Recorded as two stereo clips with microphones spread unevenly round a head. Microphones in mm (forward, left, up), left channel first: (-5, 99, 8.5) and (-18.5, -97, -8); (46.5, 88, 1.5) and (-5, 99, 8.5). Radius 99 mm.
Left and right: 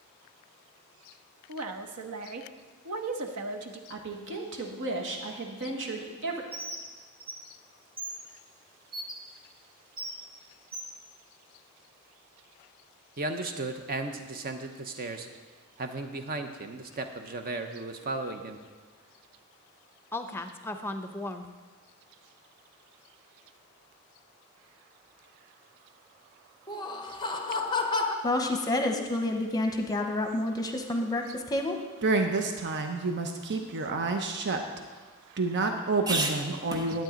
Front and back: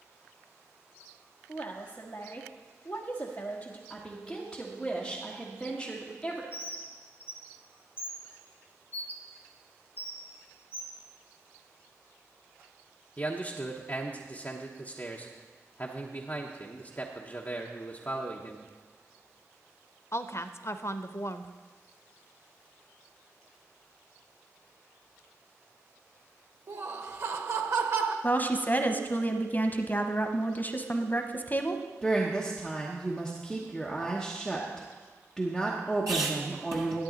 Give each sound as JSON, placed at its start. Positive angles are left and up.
{"t": 1.5, "sound": "a woman speaking", "azimuth_deg": -80, "distance_m": 1.0}
{"t": 3.9, "sound": "a woman speaking", "azimuth_deg": -95, "distance_m": 1.6}
{"t": 6.5, "sound": "a bird", "azimuth_deg": -35, "distance_m": 1.1}
{"t": 13.2, "sound": "a man speaking", "azimuth_deg": -70, "distance_m": 0.8}
{"t": 20.1, "sound": "a woman speaking", "azimuth_deg": 5, "distance_m": 0.6}
{"t": 26.7, "sound": "laughter", "azimuth_deg": 155, "distance_m": 1.2}
{"t": 28.2, "sound": "a woman speaking", "azimuth_deg": 15, "distance_m": 0.9}
{"t": 32.0, "sound": "a woman speaking", "azimuth_deg": -95, "distance_m": 0.8}
{"t": 36.1, "sound": "a squeak", "azimuth_deg": -165, "distance_m": 0.9}